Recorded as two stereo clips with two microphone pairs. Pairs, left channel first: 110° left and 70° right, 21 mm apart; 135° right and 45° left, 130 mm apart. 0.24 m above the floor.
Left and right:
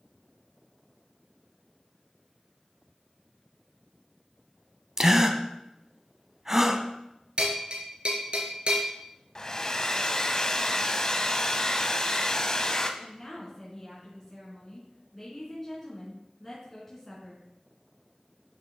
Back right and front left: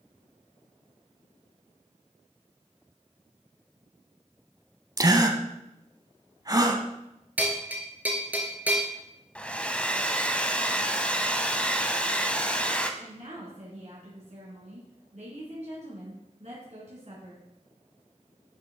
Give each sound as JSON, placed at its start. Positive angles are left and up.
{"t": 5.0, "sound": "a gasp", "azimuth_deg": -10, "distance_m": 0.9}
{"t": 7.4, "sound": "a bell", "azimuth_deg": -35, "distance_m": 2.5}
{"t": 9.3, "sound": "a hair dryer", "azimuth_deg": 150, "distance_m": 0.8}
{"t": 13.0, "sound": "a woman speaking", "azimuth_deg": 25, "distance_m": 3.0}